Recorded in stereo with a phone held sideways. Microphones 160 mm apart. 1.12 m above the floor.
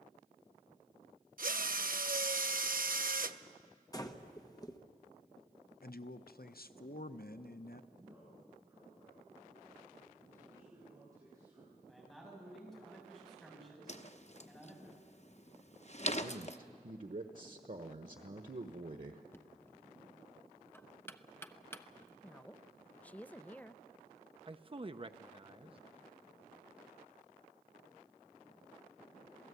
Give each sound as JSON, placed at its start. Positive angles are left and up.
{"t": 1.4, "sound": "a drill", "side_deg": -65, "distance_m": 0.7}
{"t": 3.9, "sound": "breathing", "side_deg": 25, "distance_m": 1.1}
{"t": 5.8, "sound": "a man speaking", "side_deg": 70, "distance_m": 0.7}
{"t": 7.9, "sound": "a man speaking", "side_deg": -20, "distance_m": 10.0}
{"t": 11.9, "sound": "a man speaking", "side_deg": 0, "distance_m": 7.5}
{"t": 13.9, "sound": "a whoosh", "side_deg": 45, "distance_m": 0.7}
{"t": 16.2, "sound": "a man speaking", "side_deg": -55, "distance_m": 1.0}
{"t": 19.3, "sound": "knocking", "side_deg": 15, "distance_m": 0.7}
{"t": 22.2, "sound": "a woman speaking", "side_deg": 10, "distance_m": 0.6}
{"t": 24.4, "sound": "a man speaking", "side_deg": -35, "distance_m": 0.6}